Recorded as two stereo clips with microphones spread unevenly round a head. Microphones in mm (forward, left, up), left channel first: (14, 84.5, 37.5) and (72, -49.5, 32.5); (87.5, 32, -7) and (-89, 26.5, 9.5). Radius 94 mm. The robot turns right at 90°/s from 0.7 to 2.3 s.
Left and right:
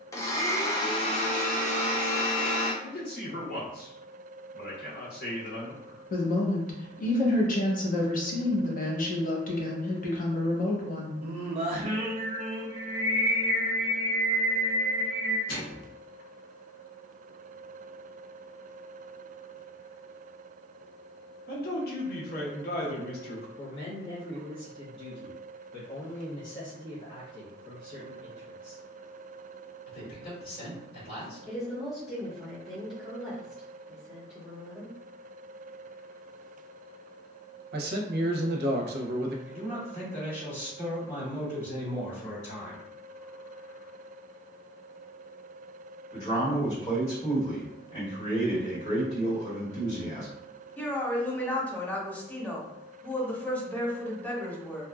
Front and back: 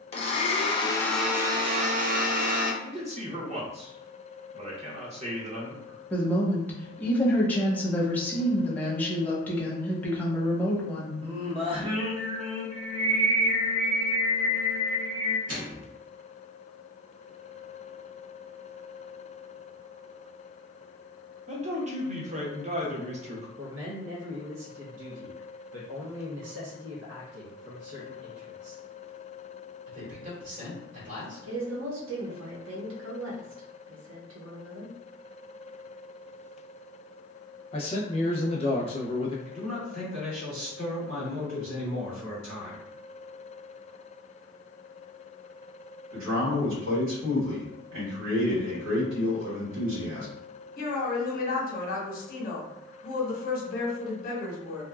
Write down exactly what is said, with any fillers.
I did see her once, but I cannot say that I know her. For the moment, even her chance of ever seeing the man she loved again had become a remote one. And don't you be frightened either, Mister C- For men never elicited duty, but only a necessity of acting from a certain interest. Have they picked up the scent at last? It is the most dignified thing to come last, they said to one another. I sent Mears and the dogs over with a... I do not think that I shall store up my motives any more for a time. The drama was played smoothly and created a great deal of enthusiasm. Here are Illuminato and Agostino, who of the first barefooted beggars were.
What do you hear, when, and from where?
0.1 s a blender: 55° left, 0.5 m; by 2.7 s 165° right, 0.5 m
2.8 s a man speaking: 125° left, 1.2 m
6.1 s a woman speaking: 85° left, 0.9 m
11.2 s singing: 115° right, 0.6 m
15.5 s a microwave: 135° left, 1.2 m
21.5 s a man speaking: 130° left, 0.9 m
23.6 s a man speaking: straight behind, 0.8 m
29.9 s a man speaking: 140° left, 1.7 m
31.4 s a woman speaking: 155° right, 0.9 m
37.7 s a man speaking: 60° right, 0.6 m
39.5 s a man speaking: 175° left, 1.9 m
46.1 s a man speaking: 170° left, 1.8 m
50.8 s a woman speaking: 35° left, 0.9 m